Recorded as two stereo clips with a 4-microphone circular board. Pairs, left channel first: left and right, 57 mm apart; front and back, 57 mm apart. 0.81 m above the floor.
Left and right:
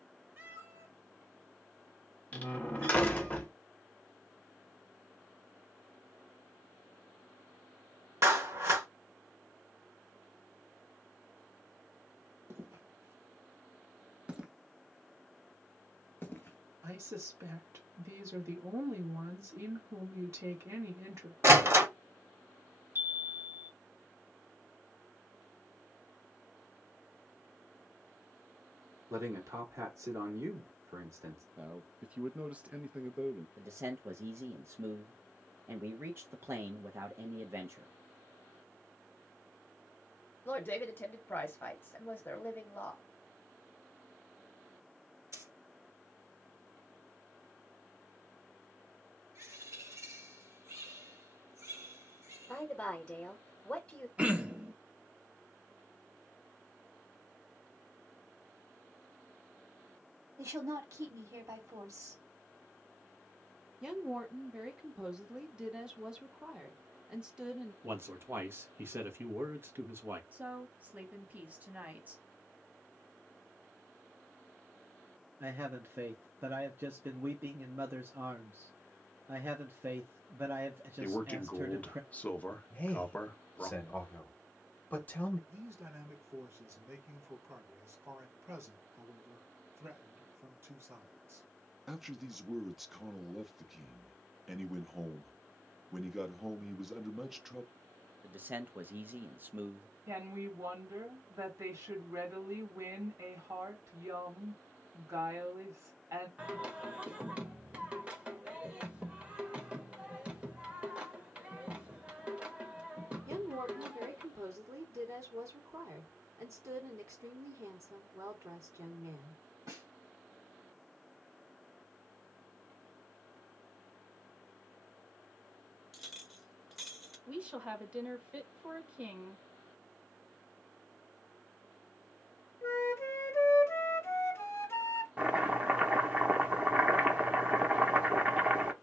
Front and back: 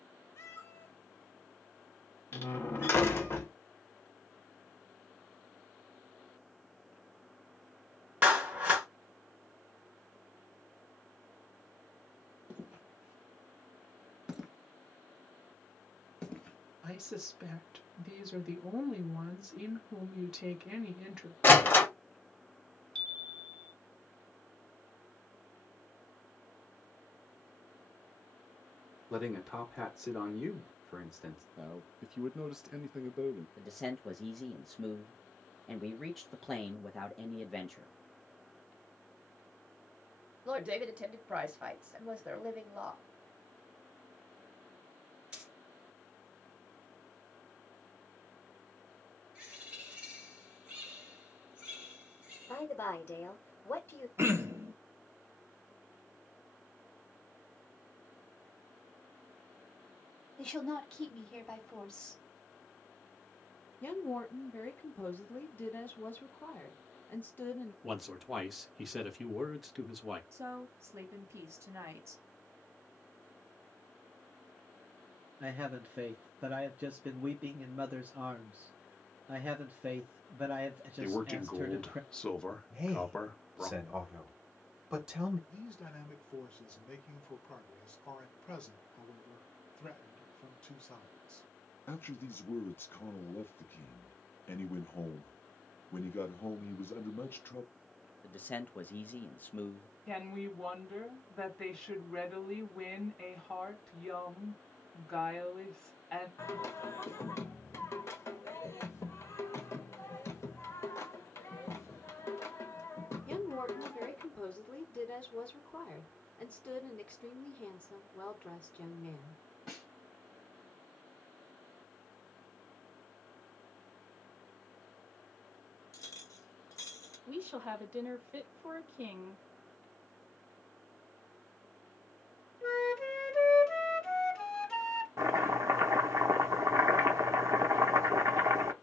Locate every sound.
0.4 s a cat meowing: 35° right, 1.0 m; by 3.3 s 120° right, 1.5 m
2.3 s a door slam: 35° left, 0.9 m
8.2 s a clap: 120° right, 1.5 m
12.5 s footsteps: 120° right, 1.5 m; by 16.6 s 65° left, 1.1 m
16.8 s a woman speaking: 105° right, 1.6 m
21.4 s a door slam: 55° right, 1.2 m
22.9 s a chime: 70° right, 0.8 m
29.1 s a man speaking: 100° right, 1.8 m
31.6 s a man speaking: 115° right, 0.5 m
33.6 s a man speaking: 85° right, 0.6 m
40.5 s a woman speaking: 120° left, 1.1 m
45.3 s a dropped coin: 110° right, 1.7 m
49.4 s a bird: 110° right, 1.9 m
52.5 s a woman speaking: 20° left, 1.1 m
54.2 s throat clearing: 155° right, 0.7 m
60.4 s a woman speaking: 80° right, 2 m
63.8 s a woman speaking: 20° right, 1.1 m
67.8 s a man speaking: 95° right, 1.0 m
70.3 s a woman speaking: 150° right, 1.1 m
75.4 s a man speaking: 125° right, 0.7 m
81.0 s a man speaking: 60° left, 0.7 m
82.7 s a man speaking: 115° left, 1.2 m
85.5 s a man speaking: 70° right, 1.6 m
91.9 s a man speaking: 5° right, 0.7 m
98.2 s a man speaking: 45° right, 0.5 m
100.1 s a woman speaking: 80° right, 2 m
106.4 s singing: 25° right, 1.0 m
113.3 s a woman speaking: 70° right, 2.0 m
119.7 s a snare drum: 90° right, 1.9 m
125.9 s a clink: straight ahead, 0.9 m
127.3 s a woman speaking: 145° right, 1.2 m
132.6 s a flute: 75° left, 0.7 m
135.2 s chopping: 155° right, 0.7 m